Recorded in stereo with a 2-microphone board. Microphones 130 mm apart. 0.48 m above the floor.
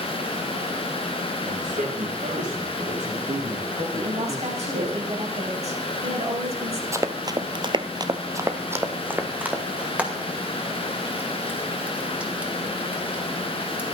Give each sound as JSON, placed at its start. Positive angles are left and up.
{"t": 1.4, "sound": "a man speaking", "side_deg": -80, "distance_m": 7.5}
{"t": 4.0, "sound": "a woman speaking", "side_deg": -55, "distance_m": 3.0}
{"t": 6.9, "sound": "running footsteps", "side_deg": -20, "distance_m": 0.8}
{"t": 10.0, "sound": "frying", "side_deg": -10, "distance_m": 2.0}